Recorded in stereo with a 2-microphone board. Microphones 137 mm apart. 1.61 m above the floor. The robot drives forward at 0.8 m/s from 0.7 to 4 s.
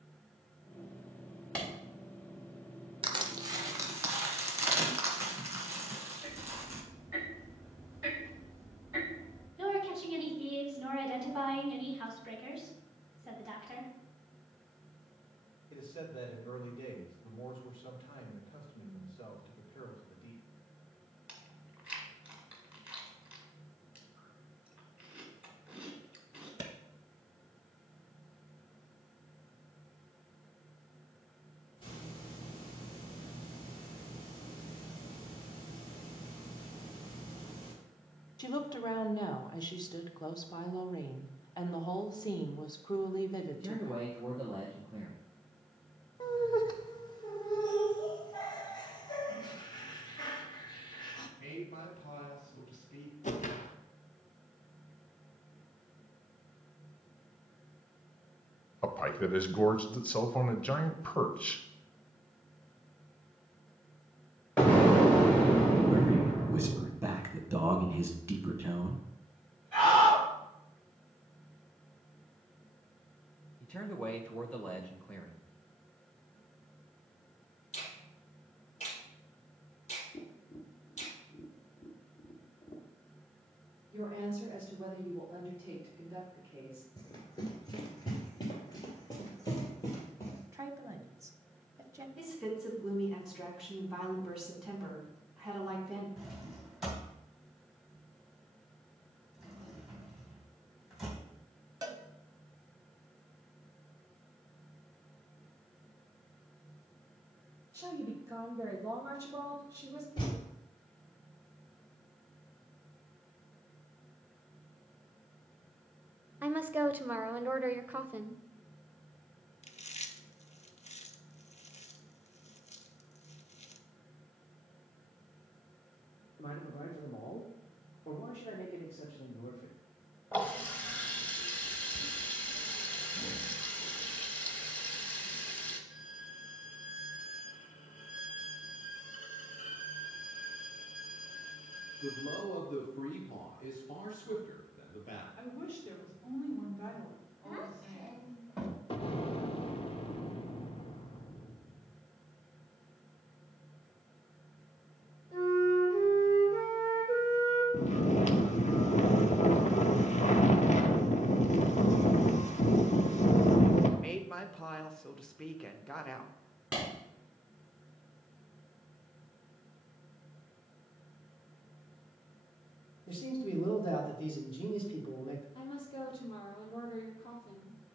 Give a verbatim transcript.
"Nor catching any thieves, nor identifying any housebreakers," said the doctor. It is said that in early days, the Moors were some time in accustoming themselves to the perils of the deep. She looked around now as she stood close by Lorraine, and the whole scene was cruelly vivid to her. Turned away toward the ledge and clearing. Made by Pius, so to speak. A pike that has gorged itself on a giant perch. Marie whispered back the dog in his deeper tone. He turned away toward the ledge and clearing. Your answer as to whether you will undertake to conduct the case. Try the lens. These fits of gloomy abstraction, violent bursts of temper, had a like van. Shall you be gone very long, Archibald? She whispered. I must go tomorrow and order your coffin. Am I to provide for them all? Or why should I make an exception in your favor? The blow of the free paw is far swifter than the bat. I wish there was only one Violin. All the same. Made my pile, so to speak, and got out. There seems to be little doubt that these ingenious people will make... I must go tomorrow and order your coffin.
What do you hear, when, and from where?
1.6 s a clap: 10° left (ahead or behind), 1.9 m
3.0 s crushing: 40° right (ahead or behind), 0.7 m; by 6.8 s 20° right (ahead or behind), 1.4 m
6.2 s ticking: 20° right (ahead or behind), 4.5 m
9.6 s a woman speaking: 5° right (ahead or behind), 3 m
15.7 s a man speaking: 40° left (ahead or behind), 2.0 m
21.3 s chewing: 10° right (ahead or behind), 1.7 m
26.6 s a clap: 30° right (ahead or behind), 1.1 m
31.8 s a hiss: 40° left (ahead or behind), 3.5 m
38.4 s a woman speaking: 30° left (ahead or behind), 0.9 m
43.5 s a man speaking: 25° right (ahead or behind), 1.7 m
46.2 s laughter: 30° left (ahead or behind), 1.2 m
51.4 s a woman speaking: 80° left, 3 m
53.2 s a whoosh: 65° left (ahead or behind), 0.6 m
58.8 s a man speaking: 10° left (ahead or behind), 0.7 m
64.6 s an explosion: 10° left (ahead or behind), 1.8 m
65.9 s a man speaking: 20° right (ahead or behind), 1.3 m
69.7 s a scream: 5° left (ahead or behind), 3.5 m
73.6 s a man speaking: 10° left (ahead or behind), 1.4 m
77.7 s a finger snap: 55° left (ahead or behind), 2.5 m
80.1 s tapping: 30° left (ahead or behind), 1.3 m
83.9 s a woman speaking: 15° right (ahead or behind), 4.5 m
87.0 s running footsteps: 30° left (ahead or behind), 1.7 m; by 90.4 s 25° left (ahead or behind), 3 m
90.5 s a woman speaking: 20° right (ahead or behind), 1.0 m
92.2 s a woman speaking: 5° right (ahead or behind), 3 m
96.2 s a drawer: centre (ahead or behind), 2.5 m
101.8 s a cowbell: 30° right (ahead or behind), 0.9 m
107.7 s a woman speaking: 20° right (ahead or behind), 3 m
110.2 s a thud: 35° left (ahead or behind), 3.5 m
116.4 s a woman speaking: 15° right (ahead or behind), 0.5 m
119.6 s chewing: 55° left (ahead or behind), 0.5 m
126.4 s a man speaking: 50° left (ahead or behind), 1.2 m
130.3 s a running tap: 10° left (ahead or behind), 1.0 m
135.9 s a violin: 70° left (ahead or behind), 0.8 m
142.0 s a man speaking: 80° left, 1.3 m
145.4 s a woman speaking: 15° left (ahead or behind), 4.5 m
147.4 s a child speaking: centre (ahead or behind), 1.7 m
148.9 s an explosion: 45° left (ahead or behind), 0.6 m
155.3 s a flute: 30° left (ahead or behind), 3.5 m
157.7 s snoring: 60° left (ahead or behind), 0.6 m
164.0 s a woman speaking: 5° left (ahead or behind), 0.7 m
166.7 s a clap: 10° right (ahead or behind), 4 m
173.1 s a man speaking: 40° left (ahead or behind), 2 m
175.6 s a woman speaking: 40° left (ahead or behind), 3 m